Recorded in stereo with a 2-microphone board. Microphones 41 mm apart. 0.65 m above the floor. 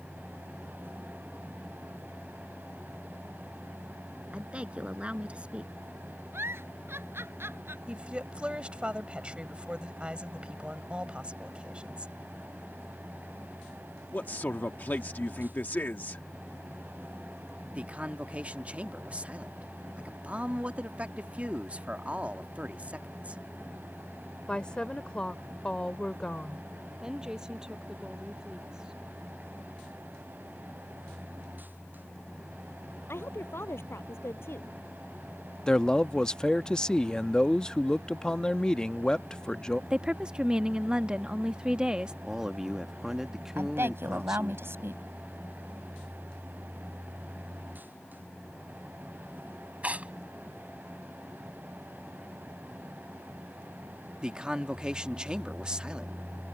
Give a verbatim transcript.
I beg you'll allow me to speak. He flourished Father Petrie before the eyes of the people on all possible occasions. What sort of a place do you think this is? The convocation chamber was silent, like a bomb with an effective fuse for all of thirty seconds. By seven o'clock, all were gone. Then Jason took the golden fleece. I hope your father's prop was good too. Their love was fair to see, and those who looked upon their meeting wept for joy. They purposed remaining in London only three days. All of you have hunted the coon. I beg you'll allow me to speak. The convocation chamber was silent,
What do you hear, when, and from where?
4.3 s a woman speaking: 25° right (ahead or behind)
6.3 s a giggle: 75° right (ahead or behind)
7.9 s a woman speaking: 30° right (ahead or behind)
14.1 s a man speaking: 45° left (ahead or behind)
17.8 s a man speaking: 35° right (ahead or behind)
24.5 s a woman speaking: 25° left (ahead or behind)
27.0 s a woman speaking: 15° right (ahead or behind)
33.1 s a woman speaking: 85° left
35.7 s a man speaking: 15° left (ahead or behind)
39.9 s a woman speaking: 25° right (ahead or behind)
42.2 s a man speaking: 15° right (ahead or behind)
43.6 s a woman speaking: 80° right
49.8 s tearing paper: 35° right (ahead or behind)
54.2 s a man speaking: 20° right (ahead or behind)